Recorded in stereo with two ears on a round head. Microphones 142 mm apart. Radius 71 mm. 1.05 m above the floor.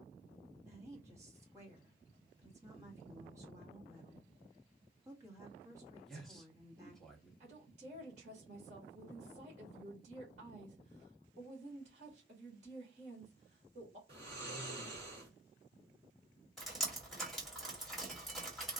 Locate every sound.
0.7 s a woman speaking: 20° right (ahead or behind), 1.4 m
6.1 s a man speaking: centre (ahead or behind), 1.2 m
7.4 s a woman speaking: 45° right (ahead or behind), 1.7 m
14.1 s snoring: 35° right (ahead or behind), 2.5 m
16.6 s dripping: centre (ahead or behind), 1.6 m